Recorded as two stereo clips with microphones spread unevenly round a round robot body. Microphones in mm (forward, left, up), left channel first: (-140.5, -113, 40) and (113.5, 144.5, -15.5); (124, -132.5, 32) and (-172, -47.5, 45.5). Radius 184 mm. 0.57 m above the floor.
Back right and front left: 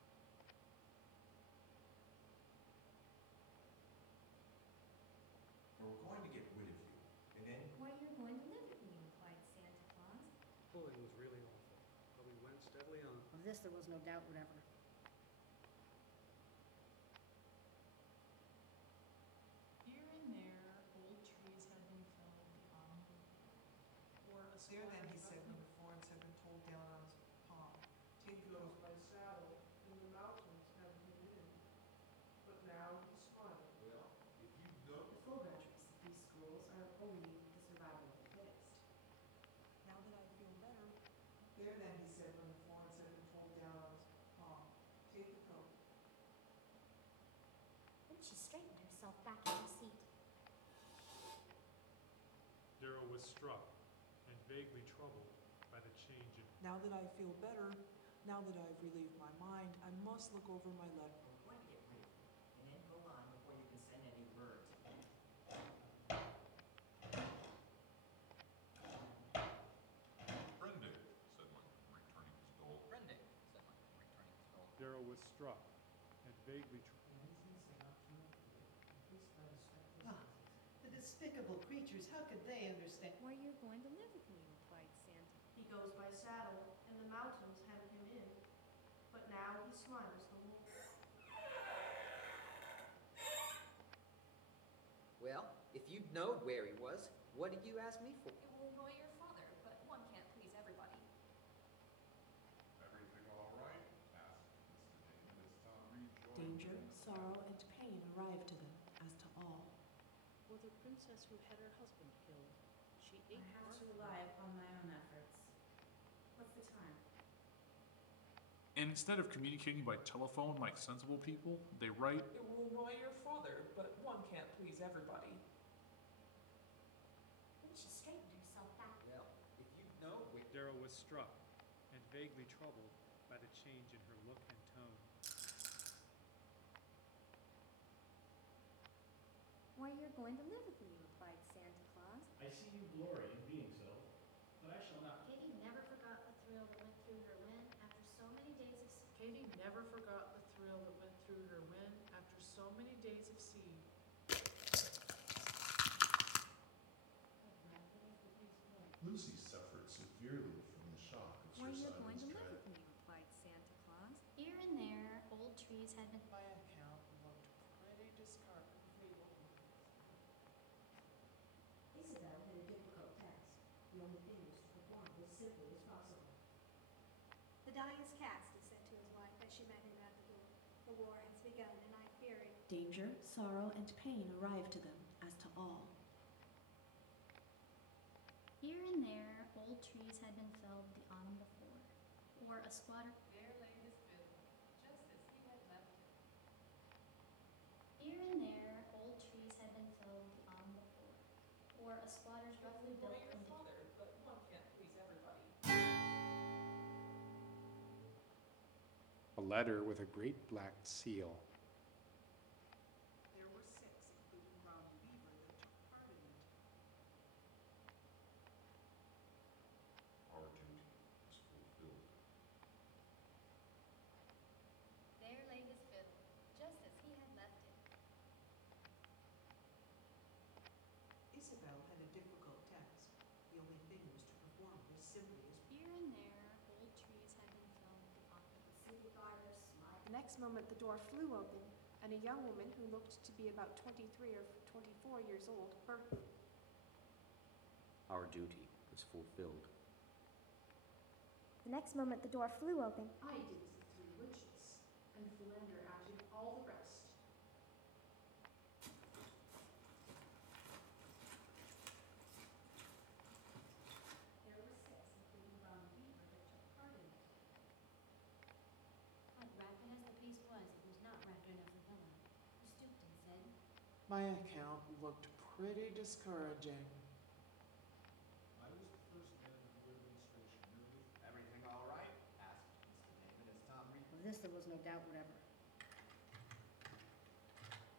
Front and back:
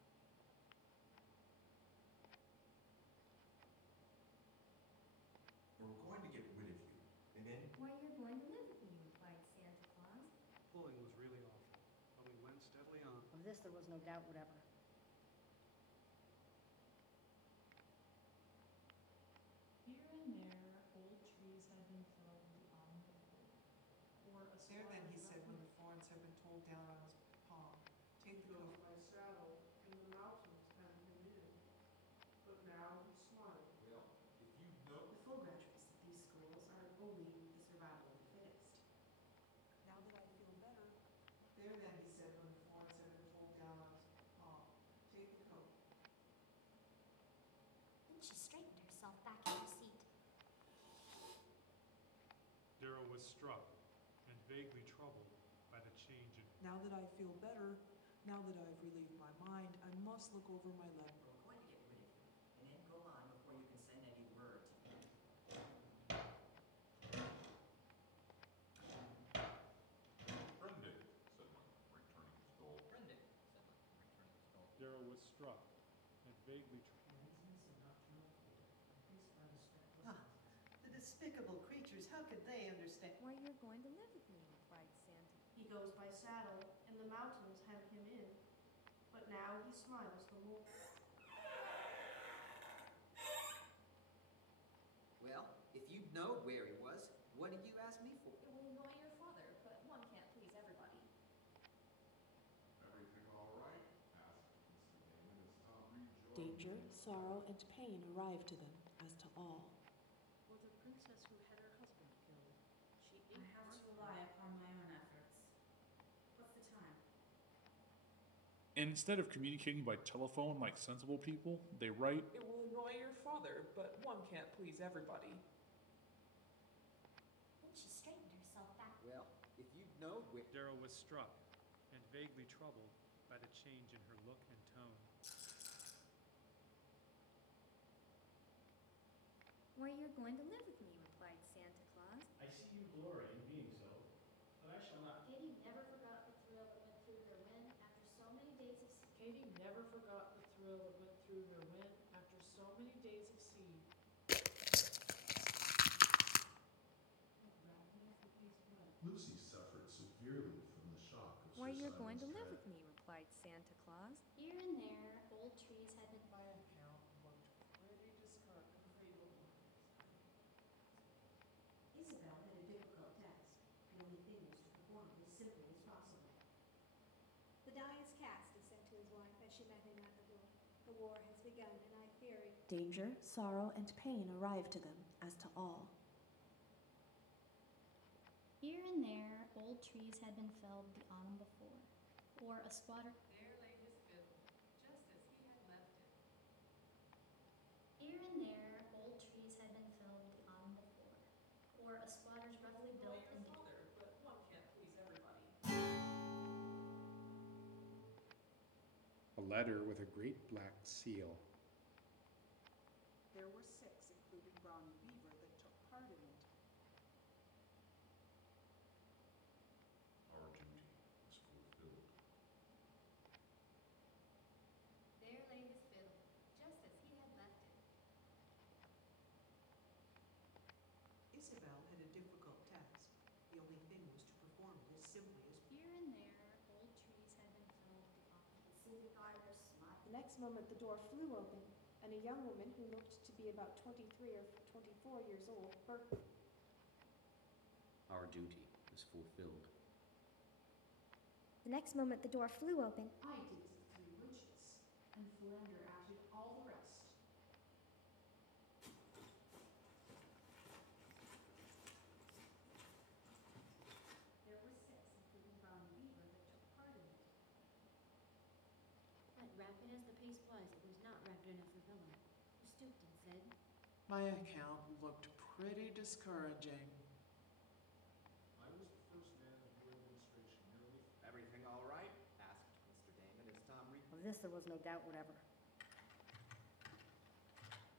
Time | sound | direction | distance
5.8 | a man speaking | straight behind | 7.5 m
7.8 | a woman speaking | 120° left | 4 m
10.6 | a man speaking | 165° left | 1.7 m
13.3 | a man speaking | 75° left | 1.0 m
19.9 | a woman speaking | 85° left | 4 m
24.7 | a woman speaking | 175° right | 4 m
28.3 | a woman speaking | 170° left | 9.5 m
33.8 | a man speaking | 165° left | 5 m
35.1 | a woman speaking | straight behind | 8 m
39.8 | a woman speaking | 5° left | 2 m
41.6 | a woman speaking | straight behind | 8.5 m
48.1 | a woman speaking | 35° right | 2.5 m
49.5 | a thud | 165° left | 9 m
52.8 | a man speaking | 175° left | 1.5 m
56.6 | a woman speaking | 20° left | 1.5 m
61.2 | a man speaking | straight behind | 8.5 m
64.8 | a drawer | 150° right | 4 m
70.6 | a man speaking | 80° left | 3.5 m
72.9 | a man speaking | 50° left | 2.5 m
74.8 | a man speaking | 100° left | 0.6 m
77.0 | a man speaking | straight behind | 6.5 m
80.0 | a man speaking | 155° left | 3.5 m
83.2 | a woman speaking | 50° left | 1.0 m
85.6 | a woman speaking | 175° right | 4.5 m
90.7 | a squeak | 160° left | 6 m
95.2 | a man speaking | 130° left | 1.6 m
98.4 | a woman speaking | 80° left | 4.5 m
102.8 | a man speaking | 110° left | 3.5 m
106.3 | a woman speaking | 85° right | 1.5 m
110.5 | a woman speaking | 110° left | 1.3 m
113.3 | a woman speaking | 170° left | 9 m
118.8 | a man speaking | 140° right | 0.7 m
122.3 | a woman speaking | 140° right | 2.0 m
127.6 | a woman speaking | straight behind | 4 m
129.0 | a man speaking | 120° right | 1.5 m
130.5 | a man speaking | 170° left | 0.7 m
135.2 | a rattle | 60° left | 3.5 m
139.8 | a woman speaking | 45° right | 1.5 m
142.4 | a man speaking | 155° left | 7.5 m
145.2 | a woman speaking | 95° left | 3 m
149.2 | a woman speaking | 95° left | 2.5 m
154.3 | tearing paper | 80° right | 0.5 m
157.4 | a woman speaking | 170° right | 9 m
159.0 | a man speaking | 110° left | 3 m
161.6 | a woman speaking | 100° right | 0.8 m
164.4 | a woman speaking | 60° left | 2 m
166.3 | a woman speaking | 65° left | 2.5 m
168.7 | a man speaking | 175° right | 7 m
171.9 | a woman speaking | straight behind | 7.5 m
177.7 | a woman speaking | 55° left | 1.8 m
182.7 | a woman speaking | 85° right | 1.1 m
188.6 | a woman speaking | 155° right | 1.1 m
193.2 | a woman speaking | 160° right | 4.5 m
198.0 | a woman speaking | 150° right | 3.5 m
202.6 | a woman speaking | 175° right | 8.5 m
205.6 | a guitar | 85° left | 4 m
209.4 | a man speaking | 125° left | 0.7 m
213.3 | a woman speaking | 90° right | 2.0 m
220.3 | a man speaking | 155° right | 4 m
225.1 | a woman speaking | 45° left | 3.5 m
231.3 | a woman speaking | straight behind | 2 m
235.7 | a woman speaking | 30° left | 1.4 m
238.5 | a woman speaking | 175° right | 6.5 m
240.1 | a woman speaking | 50° left | 1.5 m
246.1 | a dropped coin | straight behind | 0.6 m
248.1 | a man speaking | 120° left | 1.1 m
251.7 | a woman speaking | 40° right | 0.7 m
253.2 | a woman speaking | 135° left | 7.5 m
258.8 | a rattle | 75° left | 2.5 m
264.4 | a woman speaking | 120° left | 5.5 m
269.4 | a woman speaking | 145° right | 2 m
274.1 | a woman speaking | 25° right | 1.3 m
278.6 | a man speaking | straight behind | 8 m
281.2 | a man speaking | 145° right | 2 m
284.1 | a man speaking | 85° right | 1.2 m
285.8 | typing on a keyboard | 10° left | 2 m